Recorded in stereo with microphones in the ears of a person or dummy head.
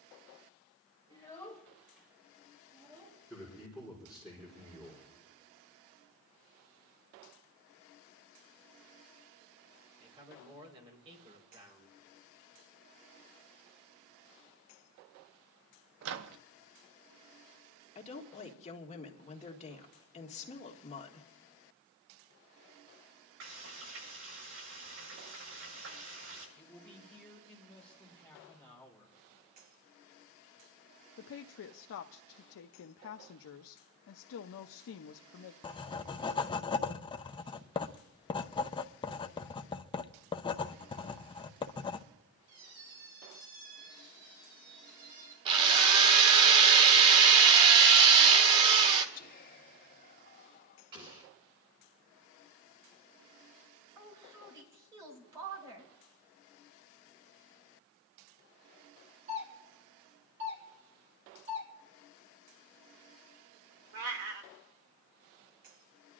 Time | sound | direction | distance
1.1 | a child speaking | 20° left (ahead or behind) | 4 m
3.3 | a man speaking | 5° right (ahead or behind) | 5.5 m
10.0 | a man speaking | 30° right (ahead or behind) | 4 m
16.0 | a microwave | 65° right (ahead or behind) | 0.6 m
17.9 | a woman speaking | 40° left (ahead or behind) | 1.8 m
23.4 | frying | 80° right | 7.5 m
26.6 | a man speaking | 10° left (ahead or behind) | 4 m
31.2 | a woman speaking | 75° left (ahead or behind) | 0.6 m
35.6 | writing | 25° left (ahead or behind) | 0.6 m
42.5 | a squeak | 50° right (ahead or behind) | 5.5 m
45.5 | a drill | 30° right (ahead or behind) | 1.7 m
49.1 | whispering | 55° left (ahead or behind) | 1.7 m
50.9 | an explosion | 25° right (ahead or behind) | 1.4 m
54.0 | a woman speaking | 25° right (ahead or behind) | 5 m
59.3 | a doorbell | 40° right (ahead or behind) | 5.5 m
63.9 | a cat meowing | 40° right (ahead or behind) | 1.4 m